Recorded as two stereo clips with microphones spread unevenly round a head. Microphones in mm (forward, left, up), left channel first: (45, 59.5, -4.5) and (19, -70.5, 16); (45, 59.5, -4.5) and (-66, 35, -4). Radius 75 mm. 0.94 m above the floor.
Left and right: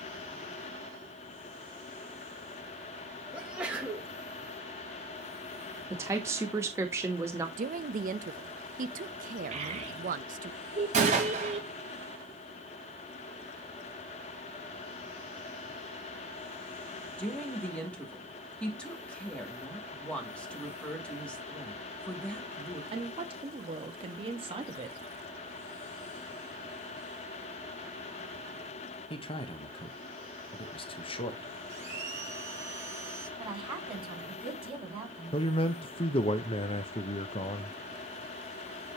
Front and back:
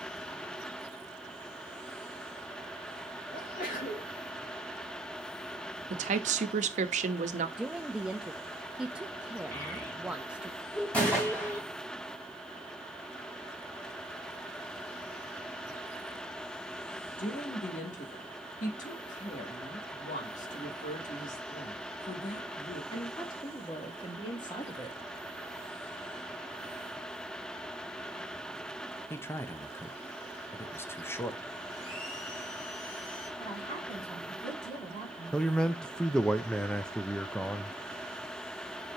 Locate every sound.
3.3 s a sneeze: 20° right, 4 m
5.9 s a woman speaking: 175° right, 1.1 m
7.6 s a woman speaking: 85° right, 0.7 m
9.5 s a child speaking: 60° right, 1.9 m
10.9 s a gunshot: 70° right, 4 m
17.2 s a woman speaking: straight ahead, 2.5 m
22.9 s a woman speaking: 50° right, 1.5 m
29.1 s a man speaking: 75° left, 1.0 m
31.7 s a blender: 30° right, 6 m
33.4 s a woman speaking: 50° right, 6.5 m
35.3 s a man speaking: 95° left, 0.6 m